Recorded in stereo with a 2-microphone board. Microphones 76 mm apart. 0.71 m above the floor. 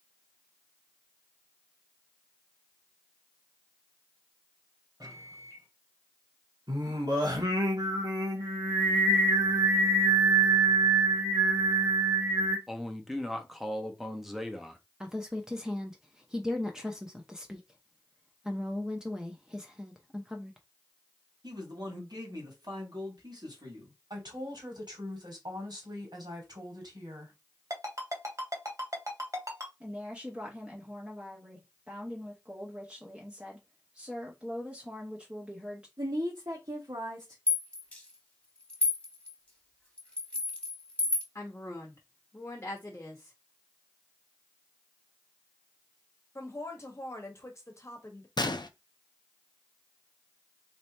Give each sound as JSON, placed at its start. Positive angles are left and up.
{"t": 5.0, "sound": "a microwave", "side_deg": -60, "distance_m": 1.7}
{"t": 6.7, "sound": "singing", "side_deg": -65, "distance_m": 1.5}
{"t": 12.7, "sound": "a man speaking", "side_deg": -5, "distance_m": 0.8}
{"t": 15.0, "sound": "a woman speaking", "side_deg": -10, "distance_m": 0.7}
{"t": 21.4, "sound": "a man speaking", "side_deg": -60, "distance_m": 2.5}
{"t": 24.1, "sound": "a woman speaking", "side_deg": -65, "distance_m": 2.5}
{"t": 27.7, "sound": "a ringtone", "side_deg": -45, "distance_m": 1.4}
{"t": 29.8, "sound": "a woman speaking", "side_deg": -15, "distance_m": 1.1}
{"t": 36.0, "sound": "a woman speaking", "side_deg": -60, "distance_m": 1.1}
{"t": 37.5, "sound": "a rattle", "side_deg": 15, "distance_m": 1.1}
{"t": 41.4, "sound": "a woman speaking", "side_deg": 30, "distance_m": 1.0}
{"t": 46.4, "sound": "a woman speaking", "side_deg": 35, "distance_m": 1.2}
{"t": 48.4, "sound": "a gunshot", "side_deg": 65, "distance_m": 0.5}